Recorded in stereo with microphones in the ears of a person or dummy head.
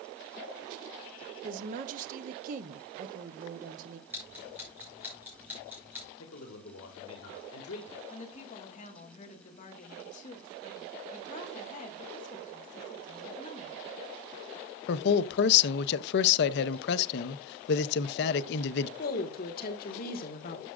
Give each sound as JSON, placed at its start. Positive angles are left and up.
{"t": 1.4, "sound": "a woman speaking", "side_deg": -45, "distance_m": 0.7}
{"t": 4.1, "sound": "ticking", "side_deg": -10, "distance_m": 3.5}
{"t": 6.2, "sound": "a man speaking", "side_deg": 75, "distance_m": 1.6}
{"t": 8.1, "sound": "a woman speaking", "side_deg": 40, "distance_m": 1.5}
{"t": 14.9, "sound": "a man speaking", "side_deg": 60, "distance_m": 0.6}
{"t": 19.0, "sound": "a woman speaking", "side_deg": 50, "distance_m": 1.5}